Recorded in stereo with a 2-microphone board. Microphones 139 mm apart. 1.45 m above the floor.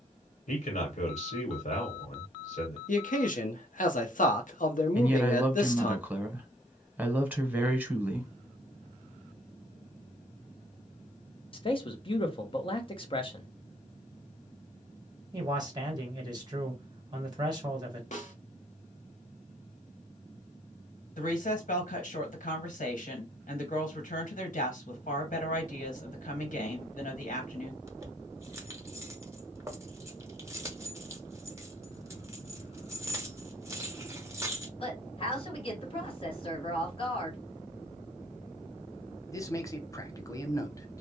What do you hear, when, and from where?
0.5 s a man speaking: 75° left (ahead or behind), 1.0 m
2.9 s a man speaking: 70° left (ahead or behind), 0.5 m
5.0 s a woman speaking: 10° right (ahead or behind), 0.7 m
11.5 s a man speaking: 40° left (ahead or behind), 0.6 m
15.3 s a man speaking: 30° right (ahead or behind), 1.0 m
18.1 s a snare drum: 60° left (ahead or behind), 0.7 m
21.2 s a woman speaking: 70° left (ahead or behind), 1.2 m
27.8 s keys jangling: 20° right (ahead or behind), 0.7 m
34.8 s a woman speaking: 40° left (ahead or behind), 1.3 m
39.3 s a man speaking: 25° left (ahead or behind), 0.6 m